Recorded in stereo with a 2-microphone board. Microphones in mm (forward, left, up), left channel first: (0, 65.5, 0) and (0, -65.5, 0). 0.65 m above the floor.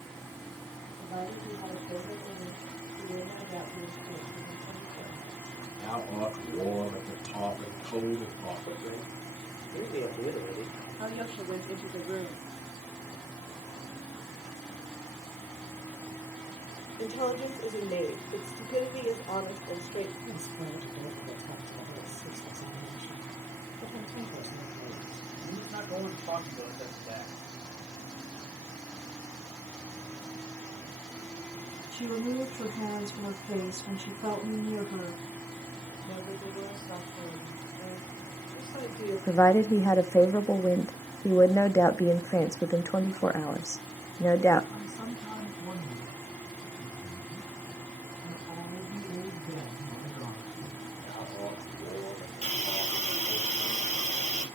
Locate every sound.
1.0 s a woman speaking: 45° right (ahead or behind), 4 m
5.8 s a man speaking: centre (ahead or behind), 5.5 m
8.7 s a man speaking: 40° left (ahead or behind), 1.6 m
11.0 s a woman speaking: 40° right (ahead or behind), 1.3 m
17.0 s a woman speaking: 55° left (ahead or behind), 1.6 m
20.2 s a woman speaking: 60° right (ahead or behind), 2.0 m
25.4 s a man speaking: 65° right (ahead or behind), 2.5 m
31.9 s a woman speaking: 50° right (ahead or behind), 4.5 m
36.0 s a woman speaking: 35° left (ahead or behind), 3 m
39.3 s a woman speaking: 20° left (ahead or behind), 0.5 m
44.7 s a man speaking: 5° right (ahead or behind), 6 m
51.0 s a man speaking: 50° left (ahead or behind), 3 m
52.4 s a hiss: 60° right (ahead or behind), 2.5 m